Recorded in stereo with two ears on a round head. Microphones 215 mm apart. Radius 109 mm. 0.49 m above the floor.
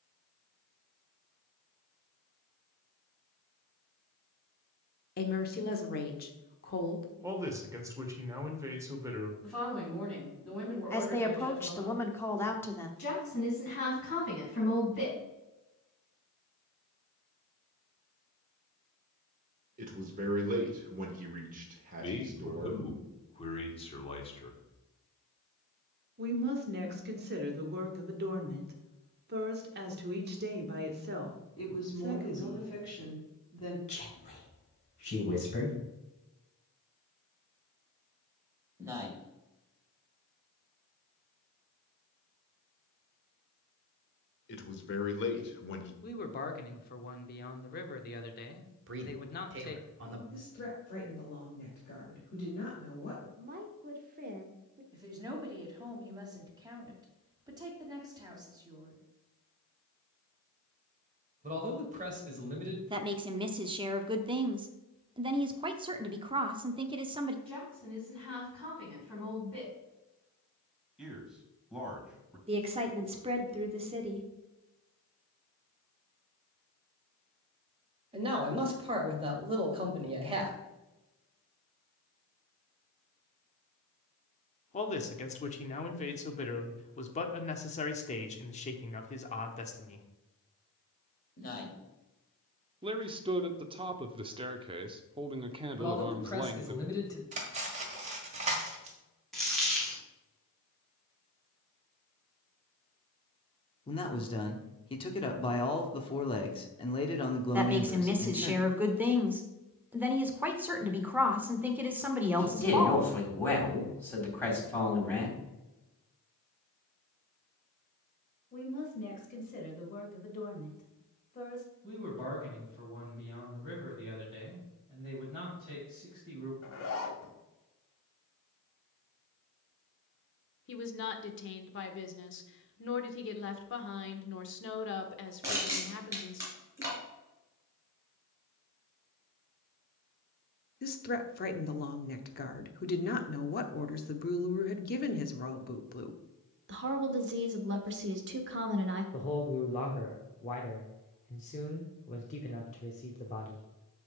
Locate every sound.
5.2 s a woman speaking: 40° left (ahead or behind), 1.3 m
7.2 s a man speaking: 10° right (ahead or behind), 1.5 m
9.4 s a woman speaking: 5° left (ahead or behind), 4 m
10.9 s a woman speaking: 10° left (ahead or behind), 1.0 m
13.0 s a woman speaking: 30° left (ahead or behind), 4 m
19.8 s a man speaking: 35° right (ahead or behind), 1.1 m
22.0 s a man speaking: 25° left (ahead or behind), 1.5 m
26.2 s a woman speaking: 40° right (ahead or behind), 1.5 m
31.6 s a woman speaking: 15° left (ahead or behind), 4.5 m
33.9 s a man speaking: 30° left (ahead or behind), 4 m
38.8 s a man speaking: 10° right (ahead or behind), 2.5 m
44.5 s a man speaking: 45° left (ahead or behind), 1.4 m
46.0 s a man speaking: 40° left (ahead or behind), 0.9 m
48.9 s a man speaking: 50° right (ahead or behind), 1.5 m
50.3 s a woman speaking: 40° left (ahead or behind), 2 m
53.4 s a woman speaking: 35° right (ahead or behind), 1.2 m
54.9 s a woman speaking: 15° right (ahead or behind), 3 m
61.4 s a man speaking: 35° right (ahead or behind), 2.5 m
62.9 s a woman speaking: 20° right (ahead or behind), 0.7 m
67.5 s a woman speaking: 5° left (ahead or behind), 4.5 m
71.0 s a man speaking: 5° right (ahead or behind), 2.5 m
72.5 s a woman speaking: 25° right (ahead or behind), 1.2 m
78.1 s a man speaking: 25° right (ahead or behind), 2 m
84.7 s a man speaking: 30° left (ahead or behind), 1.0 m
91.4 s a man speaking: 35° left (ahead or behind), 2 m
92.8 s a man speaking: 20° right (ahead or behind), 0.7 m
95.8 s a man speaking: 15° left (ahead or behind), 2 m
97.3 s cutlery clinking: 30° right (ahead or behind), 1.5 m
99.3 s a dropped coin: centre (ahead or behind), 1.5 m
103.9 s a man speaking: 20° left (ahead or behind), 0.9 m
107.5 s a woman speaking: 5° right (ahead or behind), 1.2 m
112.4 s a man speaking: 10° left (ahead or behind), 3 m
118.5 s a woman speaking: 30° left (ahead or behind), 1.8 m
121.8 s a man speaking: 20° left (ahead or behind), 3.5 m
126.6 s a zipper: 60° left (ahead or behind), 1.5 m
130.7 s a woman speaking: 50° left (ahead or behind), 1.1 m
135.4 s crushing: 10° right (ahead or behind), 3 m
140.8 s a woman speaking: 40° left (ahead or behind), 0.8 m
146.7 s a woman speaking: 50° right (ahead or behind), 1.3 m
149.1 s a man speaking: 30° left (ahead or behind), 1.0 m